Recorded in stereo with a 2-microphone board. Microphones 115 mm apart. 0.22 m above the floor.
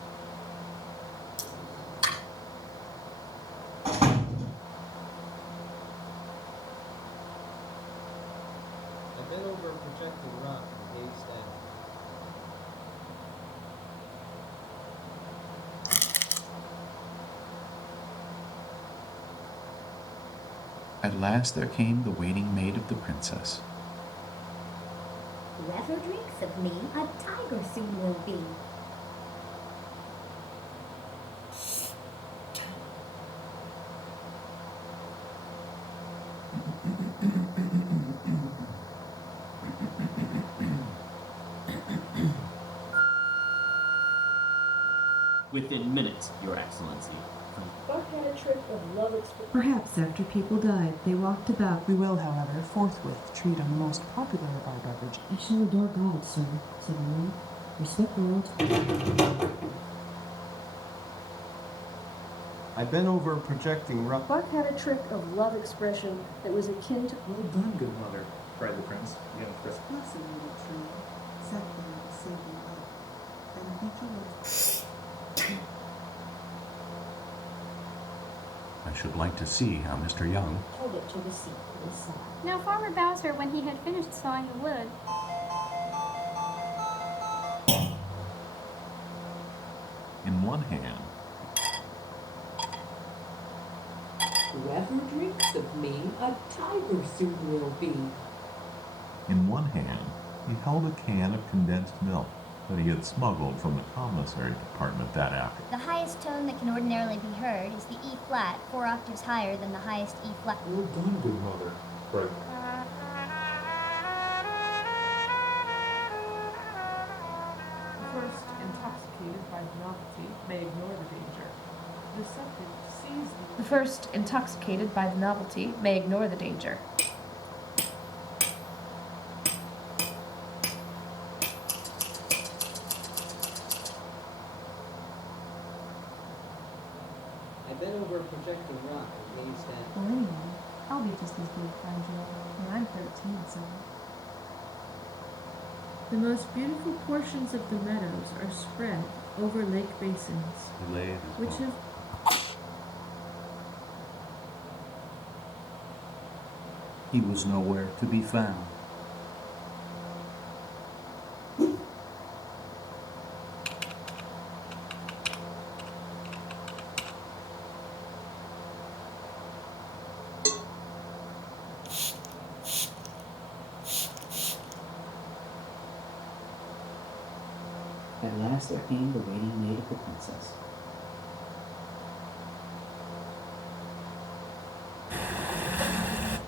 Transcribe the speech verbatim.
A bit over projecting rock and Dave Stanley. At last there came the waiting maid of the princess. Whoever drinks of me, a tiger soon will be. Within minutes, Your Excellency. Buck had a trip of love experience. Perhaps after people died, they walked about. We will, however, forthwith treat on the most popular of our beverages. I shall adore God, sir, said Mary. Respect the world. I bent over projecting rock. Buck had a trick of love expression that was akin to... Well done, good mother, cried the prince, young Chris. Blessed little tree, sat there saving up, and thinking of... I should like to see how Mister Young told it to the seat to his side. Now Farmer Bowser, when he had finished sawing the wood, in one hand, whoever drinks of me, a tiger soon will be. In one hand, he held a can of condensed milk that he had smuggled from the commissary department that afternoon. The highest tone that can ordinarily be heard is the E flat, four octaves higher than the highest E flat. Well done, good mother. Right. The first, intoxicated by the novelty, may ignore the danger. The second sees the... The first, intoxicated by the novelty, may ignore the danger. Projecting rock and Dave Stanley. Well, anyway, I'll be just as good friends when I'm thirteen, so. The most beautiful portions of the meadows are spread over lake basins, which have... He was nowhere to be found. At last there came the waiting maid of the princess.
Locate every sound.
1.4 s a pop: 45° right (ahead or behind), 7.5 m
3.9 s a door slam: 65° right (ahead or behind), 8 m
9.2 s a man speaking: 45° left (ahead or behind), 2.5 m
15.8 s crushing: 20° left (ahead or behind), 0.8 m
21.0 s a man speaking: centre (ahead or behind), 1.3 m
25.6 s a woman speaking: 25° left (ahead or behind), 3.5 m
31.5 s breathing: 60° left (ahead or behind), 1.3 m
36.5 s a cough: 50° right (ahead or behind), 2.5 m
42.9 s a flute: 45° right (ahead or behind), 0.5 m
45.5 s a man speaking: 40° right (ahead or behind), 1.6 m
47.9 s a woman speaking: 75° right (ahead or behind), 4 m
49.5 s a woman speaking: 10° right (ahead or behind), 2.5 m
51.9 s a woman speaking: 30° right (ahead or behind), 1.2 m
55.3 s a woman speaking: 55° right (ahead or behind), 2 m
58.6 s a rattle: 5° right (ahead or behind), 4.5 m
62.8 s a man speaking: 25° right (ahead or behind), 1.5 m
64.3 s a woman speaking: 35° left (ahead or behind), 1.1 m
67.3 s a man speaking: 25° left (ahead or behind), 4 m
69.9 s a woman speaking: 30° left (ahead or behind), 2.5 m
74.4 s breathing: 35° left (ahead or behind), 2 m
78.8 s a man speaking: 20° left (ahead or behind), 1.4 m
80.7 s a woman speaking: 50° right (ahead or behind), 6 m
82.4 s a woman speaking: 20° right (ahead or behind), 1.4 m
85.1 s a ringtone: 65° right (ahead or behind), 7 m
87.7 s a clunk: 70° right (ahead or behind), 3.5 m
90.2 s a man speaking: 20° left (ahead or behind), 1.1 m
91.6 s cutlery clinking: 15° right (ahead or behind), 0.6 m
94.5 s a woman speaking: 45° right (ahead or behind), 4.5 m
99.3 s a man speaking: 30° right (ahead or behind), 1.1 m
105.7 s a woman speaking: centre (ahead or behind), 1.0 m
110.6 s a man speaking: 50° right (ahead or behind), 4.5 m
112.4 s a trumpet: 25° left (ahead or behind), 0.7 m
118.0 s a woman speaking: 20° right (ahead or behind), 1.9 m
123.6 s a woman speaking: centre (ahead or behind), 1.5 m
127.0 s hammering: 60° right (ahead or behind), 4 m
131.7 s scissors: 30° left (ahead or behind), 5.5 m
137.7 s a man speaking: 35° left (ahead or behind), 4 m
139.9 s a woman speaking: 25° right (ahead or behind), 1.3 m
146.1 s a woman speaking: 20° right (ahead or behind), 2.5 m
150.8 s a man speaking: 15° left (ahead or behind), 1.0 m
152.1 s a crack: 55° left (ahead or behind), 0.6 m
157.1 s a man speaking: 25° right (ahead or behind), 1.2 m
161.6 s a whoosh: 30° left (ahead or behind), 3 m
163.7 s typing on a keyboard: 10° left (ahead or behind), 1.2 m
170.4 s a cowbell: 20° right (ahead or behind), 0.5 m
171.8 s a hiss: 75° right (ahead or behind), 1.0 m
178.2 s a man speaking: 65° right (ahead or behind), 3.5 m
185.1 s breathing: 20° right (ahead or behind), 1.5 m